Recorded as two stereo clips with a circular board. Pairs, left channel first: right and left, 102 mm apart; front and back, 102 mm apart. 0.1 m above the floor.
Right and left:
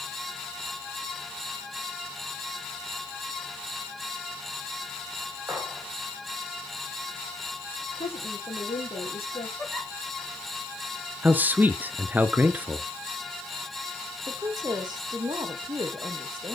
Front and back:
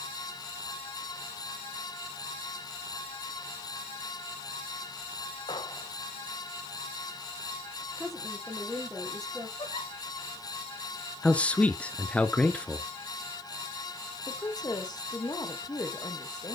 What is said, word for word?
Presently from the window is the... How sweet and how grateful. The princess did not appear to understand.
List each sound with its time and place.
5.5 s a gunshot: 25° left, 5 m
8.0 s a woman speaking: 95° right, 4 m
9.6 s a giggle: straight ahead, 7 m
11.2 s a man speaking: 50° left, 1.2 m
14.3 s a woman speaking: 45° left, 3 m